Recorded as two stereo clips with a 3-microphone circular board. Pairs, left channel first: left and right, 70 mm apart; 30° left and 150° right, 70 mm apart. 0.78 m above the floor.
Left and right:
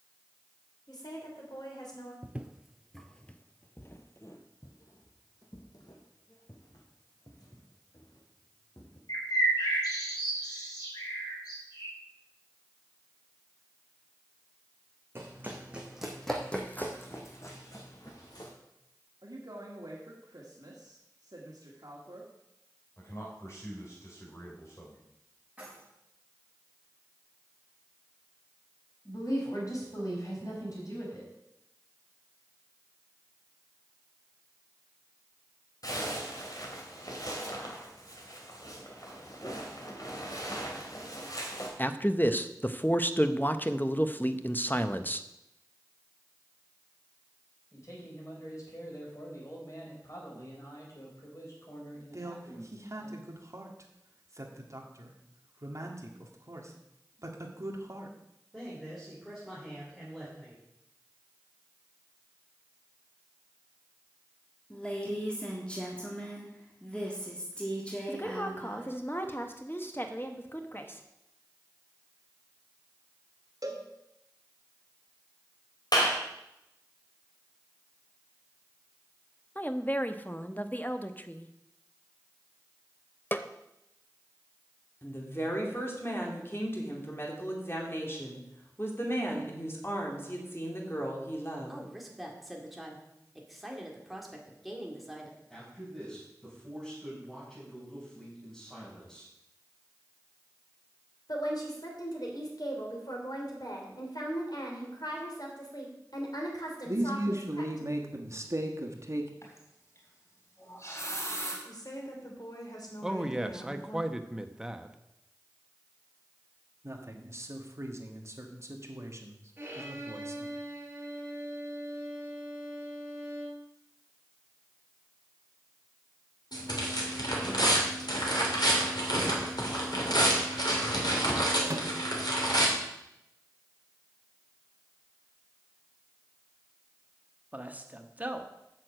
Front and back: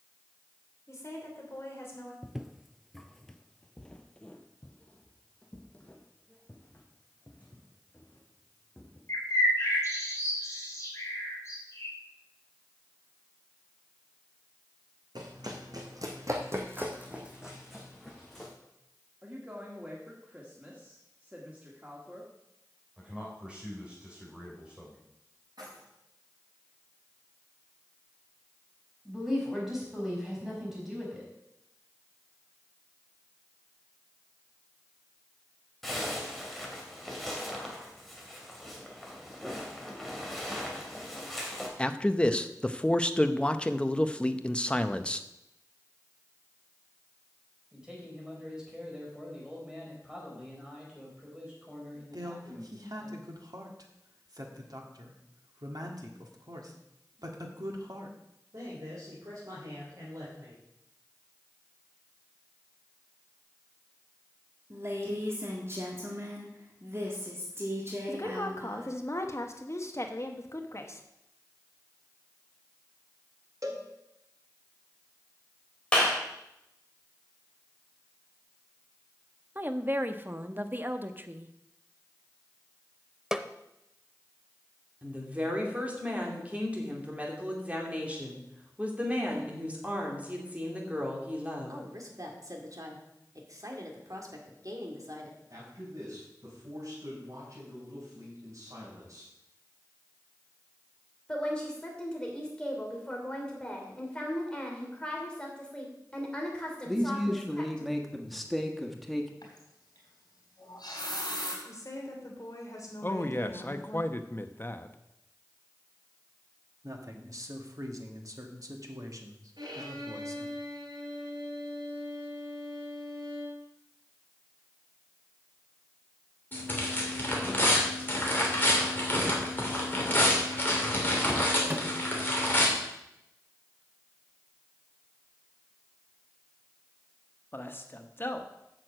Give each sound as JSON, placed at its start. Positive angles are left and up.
{"t": 0.9, "sound": "a woman speaking", "azimuth_deg": 75, "distance_m": 3.0}
{"t": 2.2, "sound": "footsteps", "azimuth_deg": -80, "distance_m": 0.8}
{"t": 9.1, "sound": "a bird", "azimuth_deg": 75, "distance_m": 3.5}
{"t": 15.2, "sound": "running footsteps", "azimuth_deg": -150, "distance_m": 2.5}
{"t": 19.2, "sound": "a woman speaking", "azimuth_deg": -85, "distance_m": 1.7}
{"t": 23.0, "sound": "a man speaking", "azimuth_deg": 135, "distance_m": 3.0}
{"t": 25.6, "sound": "keys jangling", "azimuth_deg": -165, "distance_m": 5.5}
{"t": 29.1, "sound": "a woman speaking", "azimuth_deg": 125, "distance_m": 5.0}
{"t": 35.8, "sound": "a zipper", "azimuth_deg": 120, "distance_m": 2.5}
{"t": 41.8, "sound": "a man speaking", "azimuth_deg": 85, "distance_m": 0.6}
{"t": 47.7, "sound": "a man speaking", "azimuth_deg": 130, "distance_m": 4.0}
{"t": 52.1, "sound": "a man speaking", "azimuth_deg": -130, "distance_m": 1.6}
{"t": 58.5, "sound": "a man speaking", "azimuth_deg": -175, "distance_m": 3.0}
{"t": 64.7, "sound": "a woman speaking", "azimuth_deg": 165, "distance_m": 1.7}
{"t": 68.1, "sound": "a woman speaking", "azimuth_deg": 45, "distance_m": 1.2}
{"t": 73.6, "sound": "a cowbell", "azimuth_deg": -115, "distance_m": 1.8}
{"t": 75.9, "sound": "a clap", "azimuth_deg": 105, "distance_m": 3.0}
{"t": 79.5, "sound": "a woman speaking", "azimuth_deg": 155, "distance_m": 0.8}
{"t": 83.3, "sound": "a snare drum", "azimuth_deg": 130, "distance_m": 0.6}
{"t": 85.0, "sound": "a woman speaking", "azimuth_deg": 140, "distance_m": 2.5}
{"t": 91.7, "sound": "a woman speaking", "azimuth_deg": 180, "distance_m": 2.0}
{"t": 95.5, "sound": "a man speaking", "azimuth_deg": 175, "distance_m": 4.0}
{"t": 101.3, "sound": "a woman speaking", "azimuth_deg": 105, "distance_m": 3.0}
{"t": 106.8, "sound": "a man speaking", "azimuth_deg": -60, "distance_m": 1.5}
{"t": 109.4, "sound": "a running tap", "azimuth_deg": 45, "distance_m": 4.0}
{"t": 111.7, "sound": "a woman speaking", "azimuth_deg": 65, "distance_m": 2.5}
{"t": 113.0, "sound": "a man speaking", "azimuth_deg": -15, "distance_m": 0.8}
{"t": 116.8, "sound": "a man speaking", "azimuth_deg": -130, "distance_m": 1.6}
{"t": 119.6, "sound": "a violin", "azimuth_deg": -150, "distance_m": 2.5}
{"t": 126.5, "sound": "tearing paper", "azimuth_deg": 90, "distance_m": 3.0}
{"t": 131.7, "sound": "a microwave", "azimuth_deg": -90, "distance_m": 1.3}
{"t": 137.5, "sound": "a man speaking", "azimuth_deg": -25, "distance_m": 1.1}